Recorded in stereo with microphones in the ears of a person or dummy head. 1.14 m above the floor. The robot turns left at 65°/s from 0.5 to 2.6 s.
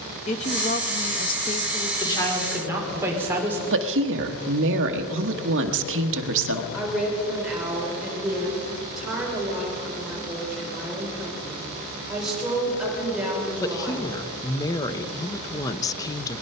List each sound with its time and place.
0.3 s a woman speaking: 130° left, 0.7 m; by 1.9 s 35° left, 0.7 m
2.0 s a woman speaking: 30° left, 3.5 m; by 3.6 s 10° right, 3.5 m
3.7 s a woman speaking: 70° right (ahead or behind), 1.2 m
6.7 s a woman speaking: 5° right (ahead or behind), 5 m
13.6 s a woman speaking: 20° left (ahead or behind), 0.7 m